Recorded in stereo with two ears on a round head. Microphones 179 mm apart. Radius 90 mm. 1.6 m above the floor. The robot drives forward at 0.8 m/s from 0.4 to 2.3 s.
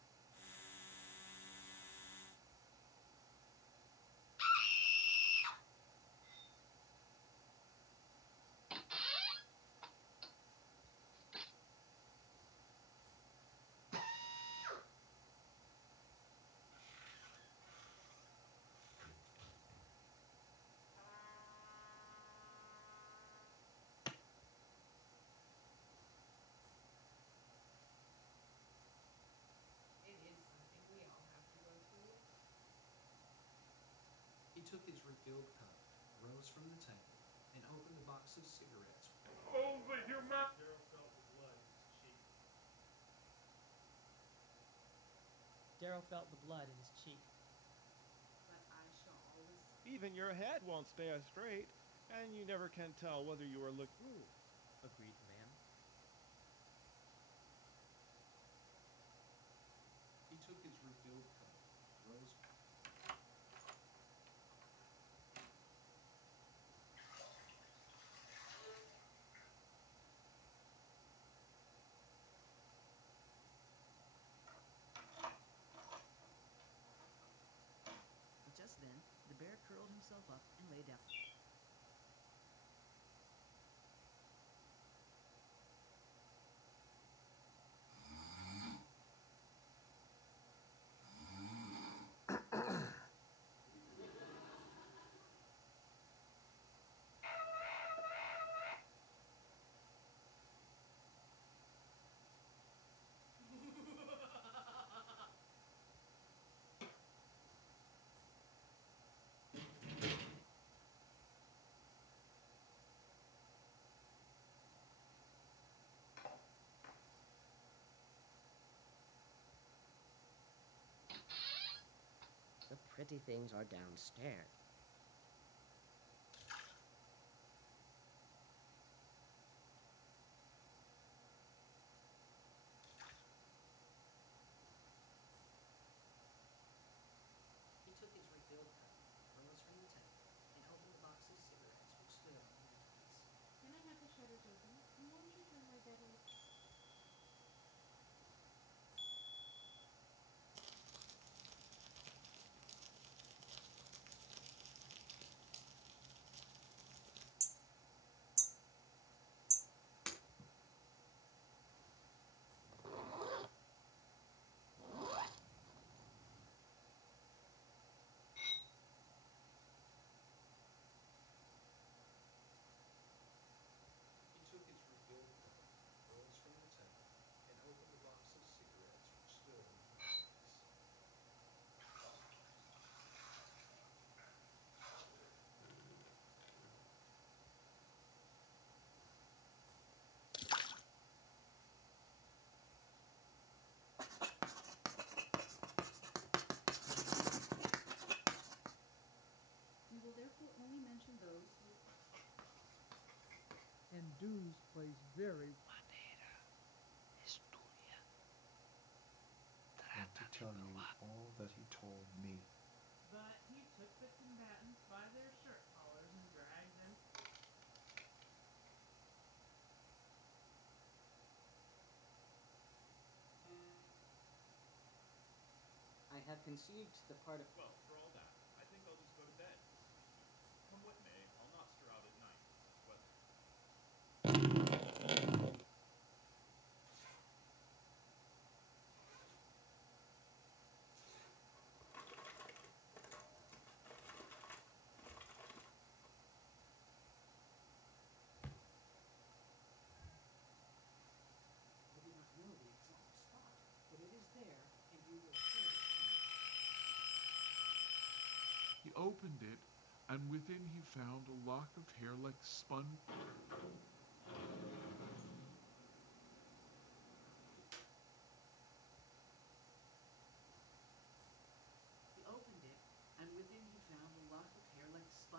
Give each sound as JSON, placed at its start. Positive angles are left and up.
{"t": 4.4, "sound": "a scream", "side_deg": 80, "distance_m": 3.0}
{"t": 6.2, "sound": "cutlery clinking", "side_deg": -80, "distance_m": 5.0}
{"t": 8.7, "sound": "a squeak", "side_deg": -5, "distance_m": 0.6}
{"t": 13.9, "sound": "a drill", "side_deg": -45, "distance_m": 6.0}
{"t": 16.7, "sound": "a cupboard door", "side_deg": -55, "distance_m": 8.0}
{"t": 20.9, "sound": "a trumpet", "side_deg": 35, "distance_m": 5.0}
{"t": 24.1, "sound": "a clap", "side_deg": 20, "distance_m": 1.2}
{"t": 30.0, "sound": "a woman speaking", "side_deg": -50, "distance_m": 7.0}
{"t": 34.5, "sound": "a man speaking", "side_deg": 80, "distance_m": 4.0}
{"t": 39.2, "sound": "a shout", "side_deg": -40, "distance_m": 3.5}
{"t": 40.6, "sound": "a man speaking", "side_deg": 70, "distance_m": 5.0}
{"t": 45.8, "sound": "a man speaking", "side_deg": -20, "distance_m": 1.3}
{"t": 48.5, "sound": "a woman speaking", "side_deg": -65, "distance_m": 4.0}
{"t": 49.9, "sound": "a man speaking", "side_deg": -35, "distance_m": 0.5}
{"t": 54.0, "sound": "a man speaking", "side_deg": 60, "distance_m": 0.8}
{"t": 60.3, "sound": "a man speaking", "side_deg": -50, "distance_m": 4.0}
{"t": 62.4, "sound": "keys jangling", "side_deg": -40, "distance_m": 0.9}
{"t": 67.0, "sound": "a splash", "side_deg": 50, "distance_m": 2.5}
{"t": 68.5, "sound": "a violin", "side_deg": 75, "distance_m": 5.0}
{"t": 74.5, "sound": "keys jangling", "side_deg": -20, "distance_m": 3.0}
{"t": 78.5, "sound": "a man speaking", "side_deg": -60, "distance_m": 0.8}
{"t": 81.1, "sound": "a bird", "side_deg": 85, "distance_m": 3.0}
{"t": 87.9, "sound": "snoring", "side_deg": -65, "distance_m": 6.5}
{"t": 92.3, "sound": "throat clearing", "side_deg": 15, "distance_m": 0.7}
{"t": 93.7, "sound": "laughter", "side_deg": 75, "distance_m": 5.0}
{"t": 97.2, "sound": "a scream", "side_deg": 45, "distance_m": 4.0}
{"t": 103.4, "sound": "laughter", "side_deg": -70, "distance_m": 7.0}
{"t": 106.8, "sound": "a snare drum", "side_deg": 85, "distance_m": 3.5}
{"t": 109.5, "sound": "a rattle", "side_deg": -65, "distance_m": 6.5}
{"t": 116.2, "sound": "cutlery clinking", "side_deg": 45, "distance_m": 1.8}
{"t": 121.1, "sound": "a squeak", "side_deg": -45, "distance_m": 1.1}
{"t": 122.7, "sound": "a man speaking", "side_deg": -50, "distance_m": 0.6}
{"t": 126.3, "sound": "a splash", "side_deg": 70, "distance_m": 5.5}
{"t": 132.8, "sound": "a splash", "side_deg": 55, "distance_m": 3.5}
{"t": 137.9, "sound": "a man speaking", "side_deg": 75, "distance_m": 4.5}
{"t": 143.6, "sound": "a woman speaking", "side_deg": 15, "distance_m": 3.0}
{"t": 146.3, "sound": "a chime", "side_deg": 5, "distance_m": 2.0}
{"t": 150.6, "sound": "crumpling", "side_deg": -30, "distance_m": 1.5}
{"t": 157.4, "sound": "hammering", "side_deg": -15, "distance_m": 1.0}
{"t": 160.1, "sound": "breaking glass", "side_deg": 5, "distance_m": 4.0}
{"t": 162.7, "sound": "a zipper", "side_deg": -20, "distance_m": 0.7}
{"t": 168.4, "sound": "cutlery clinking", "side_deg": 30, "distance_m": 0.8}
{"t": 174.3, "sound": "a man speaking", "side_deg": -55, "distance_m": 8.0}
{"t": 180.0, "sound": "cutlery clinking", "side_deg": -5, "distance_m": 1.3}
{"t": 181.8, "sound": "a splash", "side_deg": -55, "distance_m": 3.5}
{"t": 185.6, "sound": "dripping", "side_deg": 60, "distance_m": 2.0}
{"t": 190.3, "sound": "a splash", "side_deg": 20, "distance_m": 0.6}
{"t": 194.0, "sound": "writing", "side_deg": -15, "distance_m": 1.1}
{"t": 199.9, "sound": "a woman speaking", "side_deg": 55, "distance_m": 3.0}
{"t": 201.9, "sound": "writing", "side_deg": -75, "distance_m": 4.5}
{"t": 203.9, "sound": "a woman speaking", "side_deg": 55, "distance_m": 0.6}
{"t": 205.7, "sound": "whispering", "side_deg": -80, "distance_m": 0.5}
{"t": 209.9, "sound": "a man speaking", "side_deg": -10, "distance_m": 1.7}
{"t": 213.0, "sound": "a woman speaking", "side_deg": -80, "distance_m": 3.0}
{"t": 217.1, "sound": "a crack", "side_deg": -45, "distance_m": 3.0}
{"t": 223.4, "sound": "a piano", "side_deg": 25, "distance_m": 4.5}
{"t": 226.1, "sound": "a man speaking", "side_deg": 20, "distance_m": 2.0}
{"t": 227.5, "sound": "a man speaking", "side_deg": 50, "distance_m": 3.5}
{"t": 234.2, "sound": "dripping", "side_deg": -25, "distance_m": 0.7}
{"t": 236.8, "sound": "a zipper", "side_deg": -50, "distance_m": 6.5}
{"t": 241.6, "sound": "a drawer", "side_deg": 10, "distance_m": 2.0}
{"t": 245.1, "sound": "a thud", "side_deg": 10, "distance_m": 1.3}
{"t": 251.9, "sound": "a woman speaking", "side_deg": -35, "distance_m": 3.5}
{"t": 255.3, "sound": "a phone ringing", "side_deg": 55, "distance_m": 1.9}
{"t": 258.8, "sound": "a woman speaking", "side_deg": -80, "distance_m": 0.8}
{"t": 263.1, "sound": "a sliding door", "side_deg": 80, "distance_m": 4.0}
{"t": 267.7, "sound": "a clap", "side_deg": -85, "distance_m": 4.0}
{"t": 272.2, "sound": "a woman speaking", "side_deg": -75, "distance_m": 3.5}